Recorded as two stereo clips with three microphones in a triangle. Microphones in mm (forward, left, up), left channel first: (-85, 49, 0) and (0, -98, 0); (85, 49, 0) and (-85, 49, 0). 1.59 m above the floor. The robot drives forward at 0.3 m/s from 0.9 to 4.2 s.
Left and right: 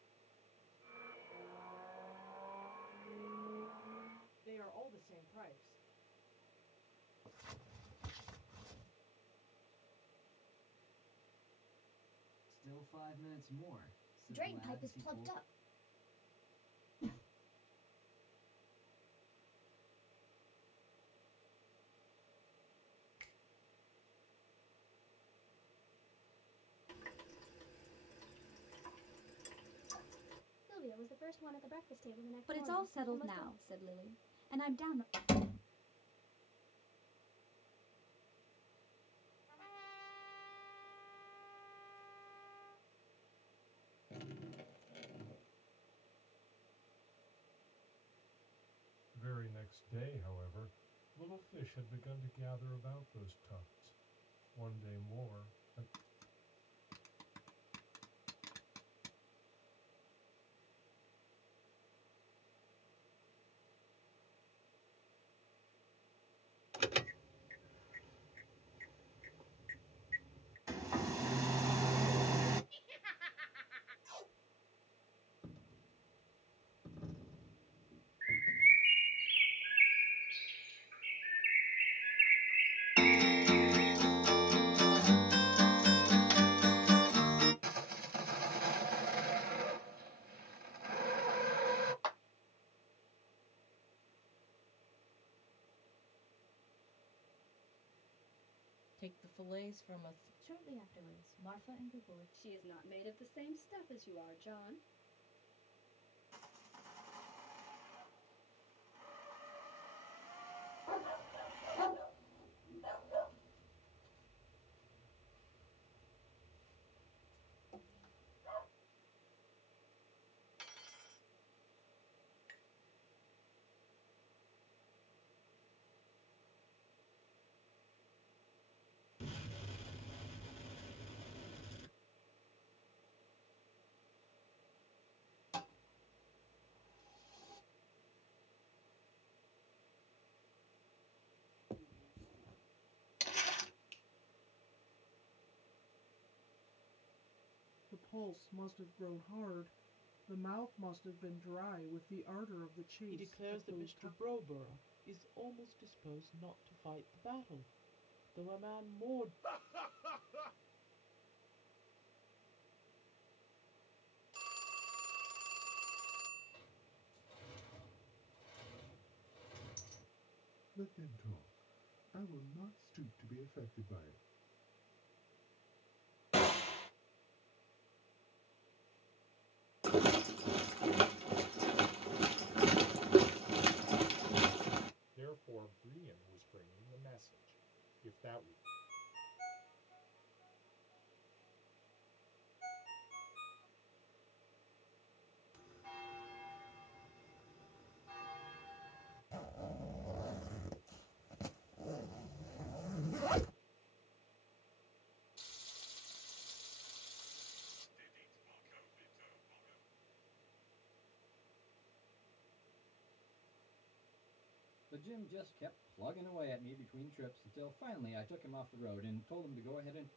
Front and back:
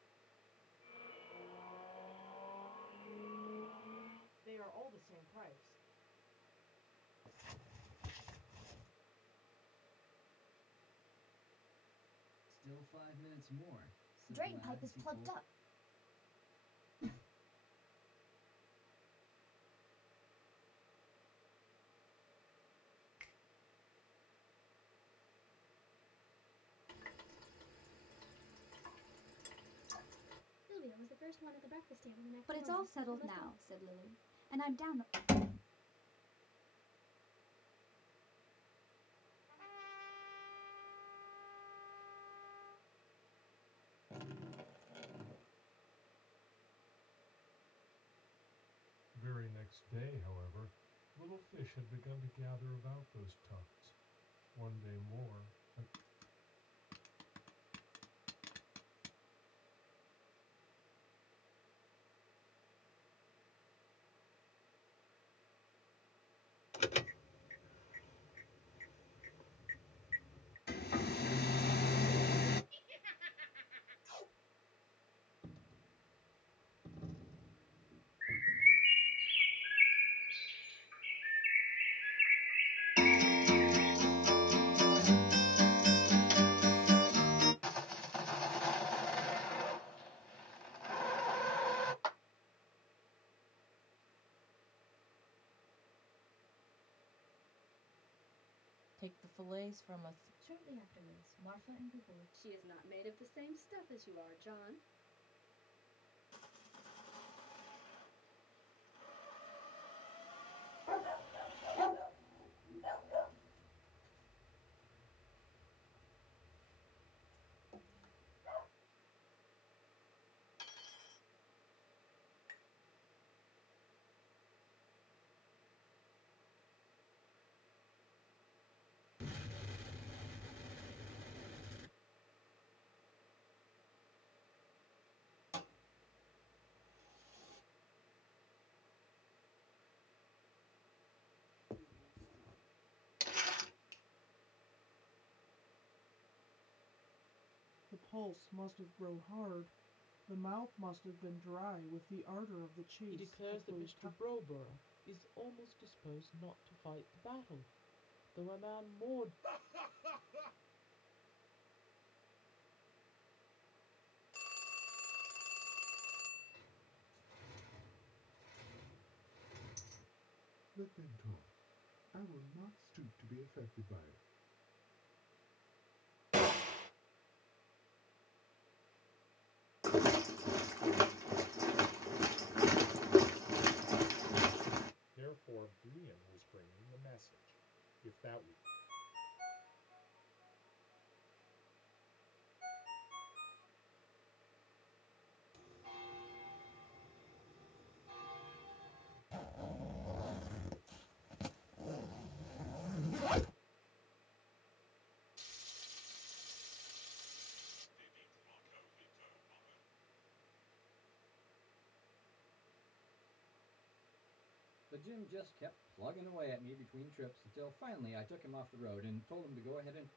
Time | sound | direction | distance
4.5 | a woman speaking | 135° left | 1.0 m
7.2 | scissors | 115° right | 1.8 m
12.5 | a man speaking | 170° right | 1.6 m
14.3 | a woman speaking | 110° left | 0.8 m
17.0 | a whoosh | 170° left | 1.1 m
23.2 | a finger snap | 100° right | 0.6 m
26.9 | a running tap | 160° left | 1.6 m
30.7 | a woman speaking | 170° right | 1.3 m
32.5 | a woman speaking | 120° right | 0.8 m
35.1 | a door slam | 110° left | 0.9 m
39.5 | a trumpet | 175° left | 2 m
44.1 | dripping | 105° left | 0.7 m
49.1 | a man speaking | straight behind | 1.6 m
55.9 | tapping | 65° left | 0.9 m
66.7 | an alarm | 30° right | 0.6 m
70.7 | a hair dryer | 10° left | 0.5 m
72.7 | laughter | 150° right | 0.7 m
74.0 | tape being pulled | 25° right | 0.9 m
75.4 | a dropped coin | 150° right | 1.4 m
78.2 | a bird | 95° right | 0.7 m
83.0 | a guitar | 160° right | 1.2 m
87.6 | sawing | 85° right | 0.8 m
92.0 | a clap | 120° right | 1.0 m
99.0 | a woman speaking | 110° left | 0.7 m
100.4 | a woman speaking | 170° right | 1.4 m
102.3 | a woman speaking | 170° left | 1.2 m
106.3 | sawing | straight ahead | 1.1 m
110.9 | a dog barking | 170° left | 2.0 m
117.7 | dripping | 140° left | 0.9 m
120.6 | cutlery clinking | 15° left | 0.8 m
122.5 | tapping | 110° left | 0.7 m
129.2 | an explosion | 110° left | 1.5 m
135.5 | a thud | 140° left | 1.2 m
141.7 | a finger snap | 110° right | 0.5 m
143.2 | crumpling | 155° left | 1.0 m
147.9 | a woman speaking | 130° left | 1.4 m
153.1 | a woman speaking | 45° right | 0.6 m
159.4 | laughter | 160° right | 1.3 m
164.3 | a phone ringing | 60° right | 1.0 m
166.5 | a sliding door | straight behind | 1.5 m
170.8 | a man speaking | 155° left | 1.0 m
176.3 | a gunshot | 160° left | 0.8 m
179.8 | a rattle | 115° right | 0.6 m
185.2 | a man speaking | 25° right | 0.5 m
188.6 | a ringtone | 155° left | 0.9 m
195.5 | a bell | 140° right | 1.5 m
199.3 | a zipper | 85° left | 0.8 m
205.4 | frying | 165° left | 1.1 m
208.0 | whispering | 40° right | 0.5 m
214.9 | a man speaking | 165° left | 1.1 m